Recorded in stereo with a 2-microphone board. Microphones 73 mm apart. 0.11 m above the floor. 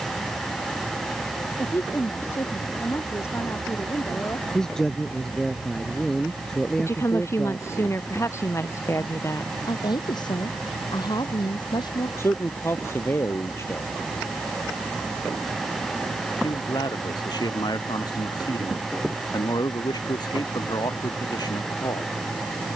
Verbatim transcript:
If he's in that city, unless he was found out through the window. His judgment was verified when, shortly after If you come a few months sooner, perhaps you might have spared me that. I thank you, sir. I have been much more... Certain cops are there each day. She was glad of this, as she admired Thompson exceedingly, and moreover wished to escape from her awkward position at the hall.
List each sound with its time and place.
1.6 s a woman speaking: 30° left (ahead or behind); by 4.4 s 40° left (ahead or behind)
4.5 s a man speaking: 10° left (ahead or behind)
6.8 s a woman speaking: 35° left (ahead or behind)
9.7 s a woman speaking: 70° left (ahead or behind)
12.2 s a man speaking: 35° left (ahead or behind)
16.4 s a man speaking: 65° left (ahead or behind)